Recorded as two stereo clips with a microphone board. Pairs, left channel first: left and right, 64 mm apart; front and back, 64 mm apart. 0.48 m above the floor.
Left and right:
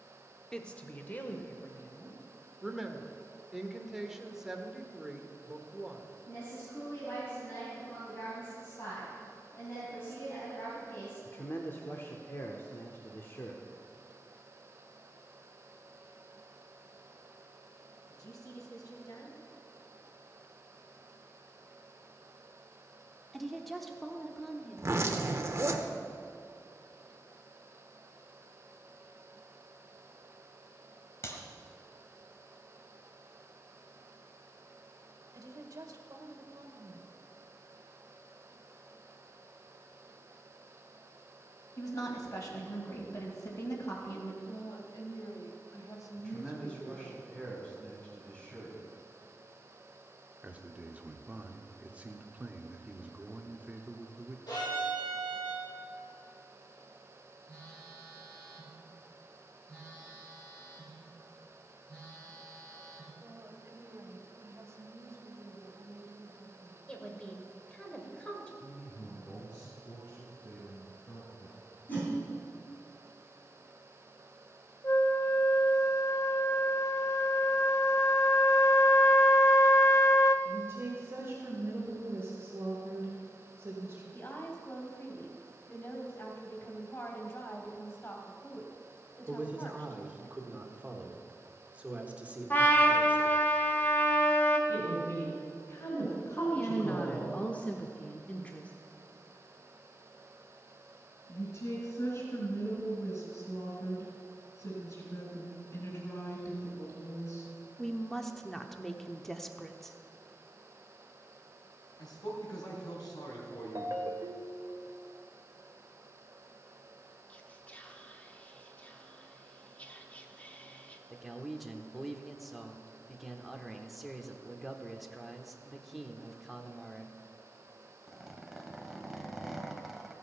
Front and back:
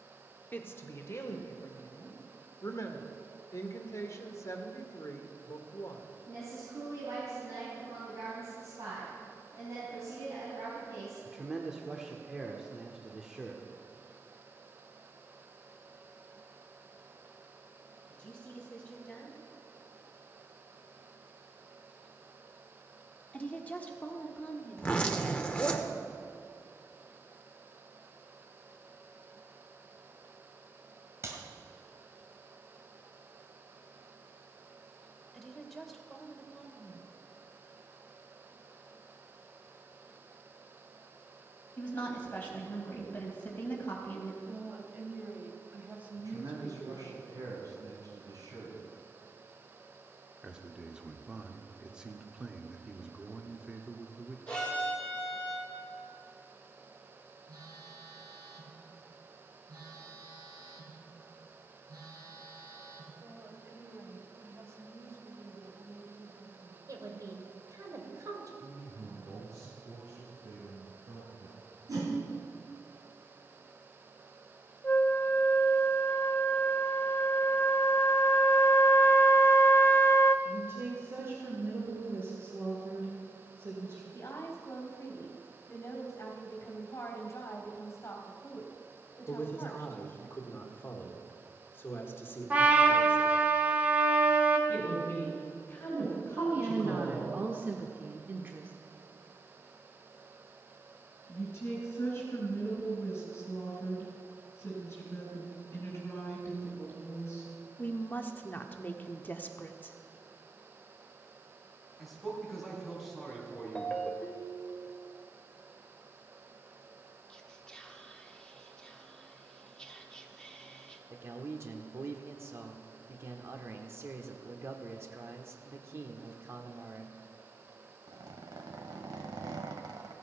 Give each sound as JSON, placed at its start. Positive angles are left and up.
{"t": 0.5, "sound": "a woman speaking", "azimuth_deg": 20, "distance_m": 0.8}
{"t": 2.6, "sound": "a woman speaking", "azimuth_deg": -5, "distance_m": 1.2}
{"t": 6.3, "sound": "a woman speaking", "azimuth_deg": 145, "distance_m": 4.0}
{"t": 11.2, "sound": "a man speaking", "azimuth_deg": 105, "distance_m": 1.0}
{"t": 18.1, "sound": "a woman speaking", "azimuth_deg": 70, "distance_m": 3.0}
{"t": 23.3, "sound": "a woman speaking", "azimuth_deg": 5, "distance_m": 1.1}
{"t": 24.8, "sound": "a zipper", "azimuth_deg": -70, "distance_m": 1.0}
{"t": 31.2, "sound": "a clap", "azimuth_deg": 135, "distance_m": 1.7}
{"t": 35.3, "sound": "a woman speaking", "azimuth_deg": -90, "distance_m": 1.4}
{"t": 41.8, "sound": "a woman speaking", "azimuth_deg": 60, "distance_m": 2.5}
{"t": 44.4, "sound": "a woman speaking", "azimuth_deg": 115, "distance_m": 2.0}
{"t": 46.2, "sound": "a man speaking", "azimuth_deg": 170, "distance_m": 4.0}
{"t": 50.4, "sound": "a man speaking", "azimuth_deg": -120, "distance_m": 1.0}
{"t": 54.5, "sound": "a violin", "azimuth_deg": 75, "distance_m": 4.0}
{"t": 57.5, "sound": "a phone buzzing", "azimuth_deg": 165, "distance_m": 3.5}
{"t": 63.2, "sound": "a woman speaking", "azimuth_deg": -135, "distance_m": 1.9}
{"t": 66.9, "sound": "a woman speaking", "azimuth_deg": 165, "distance_m": 2.0}
{"t": 68.6, "sound": "a man speaking", "azimuth_deg": 140, "distance_m": 4.5}
{"t": 71.9, "sound": "a whoosh", "azimuth_deg": 150, "distance_m": 4.5}
{"t": 74.8, "sound": "a flute", "azimuth_deg": 55, "distance_m": 0.8}
{"t": 80.5, "sound": "a woman speaking", "azimuth_deg": -135, "distance_m": 2.5}
{"t": 84.1, "sound": "a woman speaking", "azimuth_deg": 45, "distance_m": 3.5}
{"t": 89.3, "sound": "a man speaking", "azimuth_deg": -35, "distance_m": 1.2}
{"t": 92.5, "sound": "a trumpet", "azimuth_deg": 130, "distance_m": 1.1}
{"t": 94.7, "sound": "a woman speaking", "azimuth_deg": 50, "distance_m": 3.5}
{"t": 96.4, "sound": "a woman speaking", "azimuth_deg": 145, "distance_m": 0.9}
{"t": 101.3, "sound": "a woman speaking", "azimuth_deg": 55, "distance_m": 5.0}
{"t": 107.8, "sound": "a woman speaking", "azimuth_deg": 15, "distance_m": 0.8}
{"t": 112.0, "sound": "a man speaking", "azimuth_deg": 90, "distance_m": 3.5}
{"t": 113.8, "sound": "a ringtone", "azimuth_deg": -75, "distance_m": 0.9}
{"t": 117.3, "sound": "whispering", "azimuth_deg": 60, "distance_m": 0.9}
{"t": 121.1, "sound": "a man speaking", "azimuth_deg": -175, "distance_m": 1.0}
{"t": 128.1, "sound": "a zipper", "azimuth_deg": -175, "distance_m": 0.9}